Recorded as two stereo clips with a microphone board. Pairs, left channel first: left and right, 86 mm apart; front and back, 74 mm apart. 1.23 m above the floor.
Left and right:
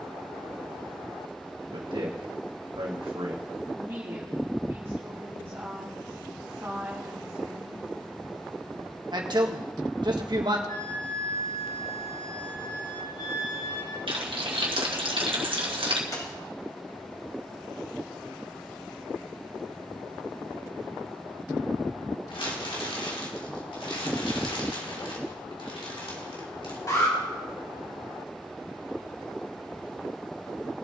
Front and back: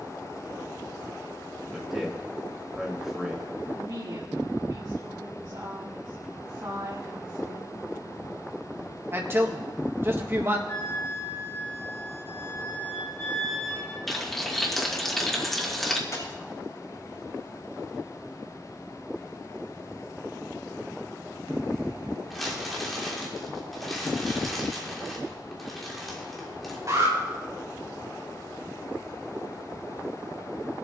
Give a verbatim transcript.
A dick. I'm free. Medium. These stories are silencing. At Tilton, just a few months.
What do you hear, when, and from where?
1.7 s a man speaking: 95° right, 1.7 m
3.7 s a woman speaking: 150° right, 2.5 m
9.1 s a man speaking: 120° right, 1.7 m
10.7 s a flute: 65° left, 7.5 m
14.1 s frying: 85° right, 1.8 m
16.1 s a dropped coin: 40° left, 2.5 m
22.3 s crumpling: 90° left, 3 m
26.9 s an alarm: 135° left, 4 m